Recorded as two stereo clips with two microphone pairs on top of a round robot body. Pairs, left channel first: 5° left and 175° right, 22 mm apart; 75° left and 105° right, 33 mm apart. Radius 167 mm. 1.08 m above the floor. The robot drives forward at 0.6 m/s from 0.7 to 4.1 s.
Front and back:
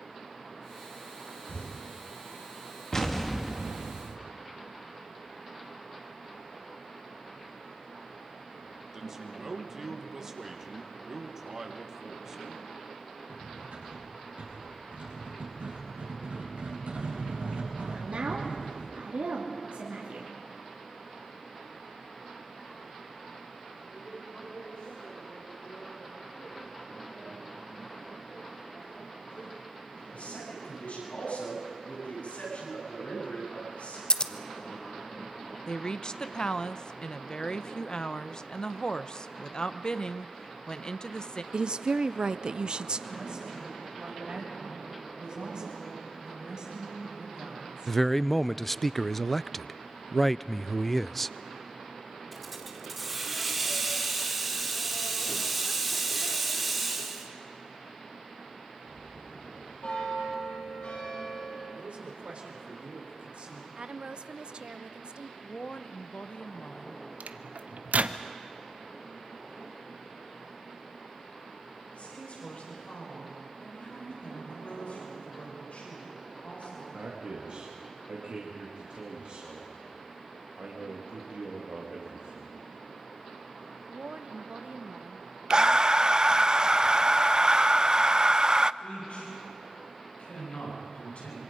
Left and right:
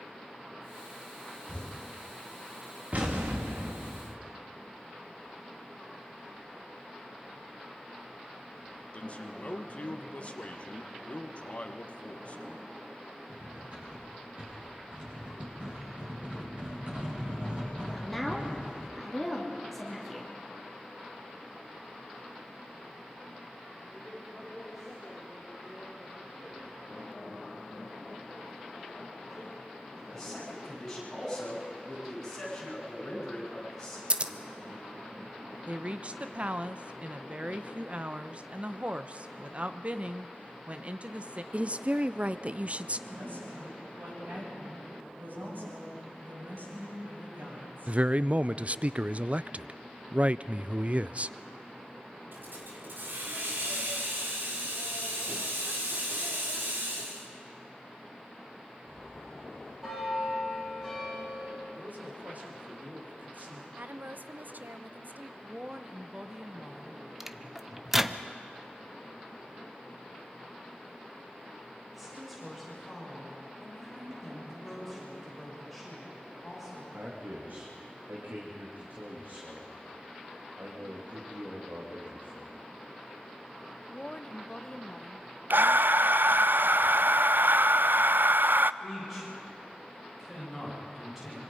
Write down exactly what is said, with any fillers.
Since you won't yield to persuasion, we'll try what force you. Now, I will, said Matthew. The second condition also, with the exception of the rendering of the sixth. They reached the palace in a very few hours, and the horse, without bidding, went into the same. It is very right that you should. The very moment a speaker is elected, write me who he is. Adam rose from his chair and with instinct worn in body and mind. Since worse the following, and behind him rose from the broken tree. Also, the fact is, I came here to tell you something. I know a good deal about everything. Worn in body and mind.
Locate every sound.
1.5 s an explosion: 5° left, 2.0 m
2.9 s an explosion: 60° right, 0.7 m; by 4.3 s 135° right, 0.7 m
8.9 s a man speaking: 120° left, 1.6 m
13.3 s cutlery clinking: 160° right, 6.5 m
17.9 s a woman speaking: 155° left, 3 m
23.9 s a woman speaking: 5° right, 4.5 m
30.1 s a man speaking: 5° right, 9 m
34.1 s scissors: 45° right, 0.9 m
35.7 s a woman speaking: 55° right, 0.7 m
41.5 s a woman speaking: 155° right, 0.6 m
43.1 s a woman speaking: 125° right, 9.5 m
47.9 s a man speaking: 80° right, 0.5 m
52.3 s a hiss: 85° right, 1.9 m
58.9 s a bell: 20° right, 7 m
61.8 s a man speaking: 145° right, 4.5 m
63.8 s a woman speaking: 135° right, 0.9 m
65.4 s a woman speaking: 35° right, 1.1 m
67.2 s a microwave: 170° left, 0.6 m
71.9 s a woman speaking: 15° right, 6.5 m
76.9 s a man speaking: 135° right, 2.5 m
83.9 s a woman speaking: 140° left, 1.1 m
85.5 s breathing: 120° right, 0.5 m
88.8 s a man speaking: 20° right, 10 m